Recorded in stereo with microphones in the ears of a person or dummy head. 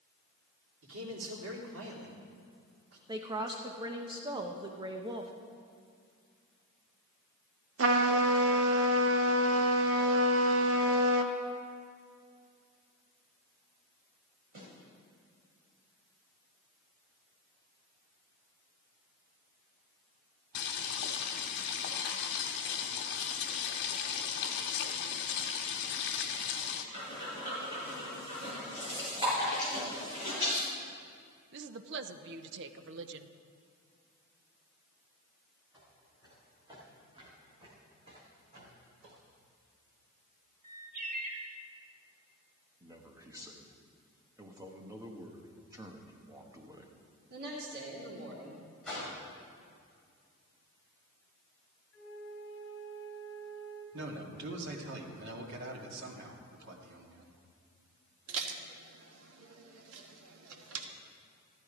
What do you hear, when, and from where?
0.8 s a man speaking: 80° right, 3 m
3.1 s a woman speaking: 25° right (ahead or behind), 0.8 m
7.8 s a trumpet: 70° right (ahead or behind), 1.0 m
14.6 s a snare drum: 45° right (ahead or behind), 3.5 m
20.6 s boiling: 70° left (ahead or behind), 1.4 m
26.9 s breathing: 35° right (ahead or behind), 5 m
31.5 s a woman speaking: 65° right (ahead or behind), 0.8 m
35.7 s footsteps: 20° right (ahead or behind), 5 m; by 39.4 s 50° right (ahead or behind), 2.5 m
40.6 s a bird: 40° right (ahead or behind), 2 m
42.8 s a man speaking: 20° right (ahead or behind), 1.1 m
47.3 s a man speaking: 70° right (ahead or behind), 2.5 m
48.9 s a whoosh: 5° left (ahead or behind), 6 m
51.9 s a flute: 70° left (ahead or behind), 1.8 m
53.9 s a man speaking: 65° right (ahead or behind), 1.9 m
58.3 s dishes clattering: 80° right, 1.2 m